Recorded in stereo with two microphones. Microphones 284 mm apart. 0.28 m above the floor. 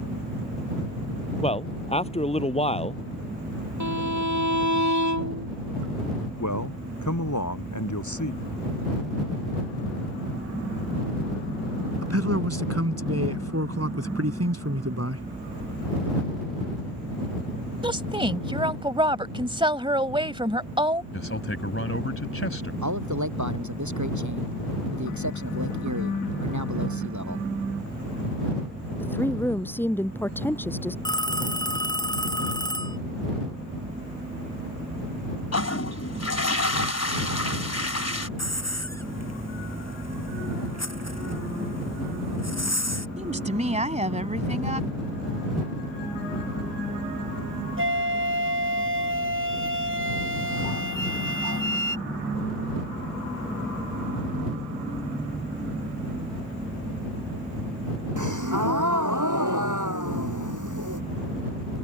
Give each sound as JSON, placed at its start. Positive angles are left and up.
{"t": 1.4, "sound": "a man speaking", "side_deg": 20}
{"t": 3.8, "sound": "a violin", "side_deg": -70}
{"t": 6.4, "sound": "a man speaking", "side_deg": 75}
{"t": 12.0, "sound": "a man speaking", "side_deg": -55}
{"t": 17.8, "sound": "a woman speaking", "side_deg": -15}
{"t": 21.1, "sound": "a man speaking", "side_deg": 45}
{"t": 22.8, "sound": "a man speaking", "side_deg": -70}
{"t": 29.0, "sound": "a woman speaking", "side_deg": 5}
{"t": 31.1, "sound": "a phone ringing", "side_deg": 15}
{"t": 35.5, "sound": "a toilet flushing", "side_deg": 55}
{"t": 38.4, "sound": "a hiss", "side_deg": 60}
{"t": 43.2, "sound": "a woman speaking", "side_deg": -25}
{"t": 47.8, "sound": "a flute", "side_deg": -45}
{"t": 58.2, "sound": "a gasp", "side_deg": -85}